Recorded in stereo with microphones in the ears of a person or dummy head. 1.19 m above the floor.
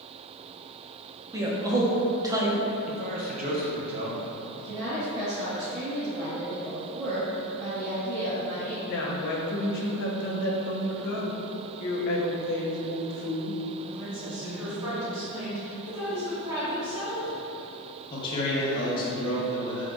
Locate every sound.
1.3 s a man speaking: 20° right (ahead or behind), 0.6 m
2.9 s a man speaking: 45° right (ahead or behind), 0.7 m
4.6 s a woman speaking: 55° right (ahead or behind), 1.6 m
8.8 s a woman speaking: 65° left (ahead or behind), 0.7 m
13.8 s a woman speaking: 20° right (ahead or behind), 1.9 m
18.1 s a man speaking: 25° left (ahead or behind), 1.0 m